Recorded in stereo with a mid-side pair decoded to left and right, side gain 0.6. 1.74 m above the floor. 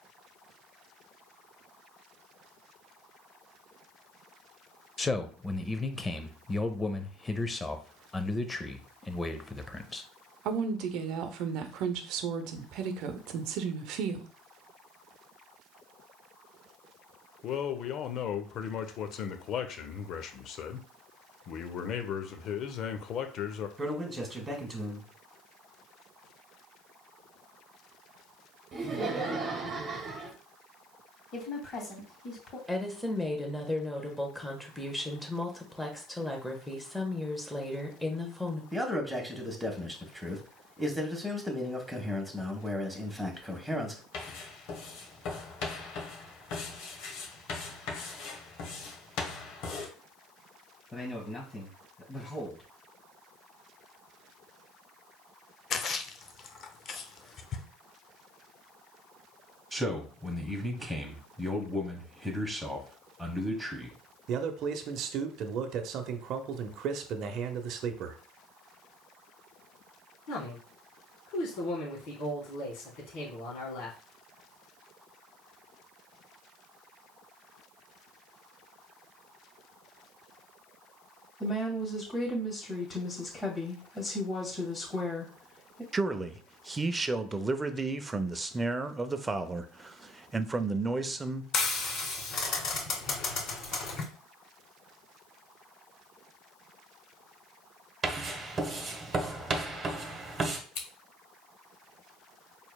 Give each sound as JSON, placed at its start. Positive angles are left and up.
{"t": 5.0, "sound": "a man speaking", "azimuth_deg": 15, "distance_m": 0.7}
{"t": 10.4, "sound": "a woman speaking", "azimuth_deg": -70, "distance_m": 0.7}
{"t": 17.4, "sound": "a man speaking", "azimuth_deg": 50, "distance_m": 0.7}
{"t": 23.8, "sound": "a man speaking", "azimuth_deg": -15, "distance_m": 1.6}
{"t": 28.7, "sound": "laughter", "azimuth_deg": -50, "distance_m": 1.0}
{"t": 31.3, "sound": "a woman speaking", "azimuth_deg": 40, "distance_m": 2.5}
{"t": 32.7, "sound": "a woman speaking", "azimuth_deg": 5, "distance_m": 1.3}
{"t": 38.7, "sound": "a man speaking", "azimuth_deg": -10, "distance_m": 1.5}
{"t": 44.1, "sound": "writing", "azimuth_deg": 65, "distance_m": 1.3}
{"t": 50.9, "sound": "a man speaking", "azimuth_deg": 20, "distance_m": 1.4}
{"t": 55.7, "sound": "a splash", "azimuth_deg": 40, "distance_m": 0.7}
{"t": 59.7, "sound": "a man speaking", "azimuth_deg": -5, "distance_m": 1.2}
{"t": 64.3, "sound": "a man speaking", "azimuth_deg": -60, "distance_m": 0.7}
{"t": 70.3, "sound": "a man speaking", "azimuth_deg": 65, "distance_m": 1.9}
{"t": 81.4, "sound": "a woman speaking", "azimuth_deg": 20, "distance_m": 2.0}
{"t": 85.9, "sound": "a man speaking", "azimuth_deg": -20, "distance_m": 0.6}
{"t": 91.5, "sound": "frying", "azimuth_deg": 50, "distance_m": 2.5}
{"t": 98.0, "sound": "writing", "azimuth_deg": -30, "distance_m": 1.2}
{"t": 100.8, "sound": "scissors", "azimuth_deg": 65, "distance_m": 1.0}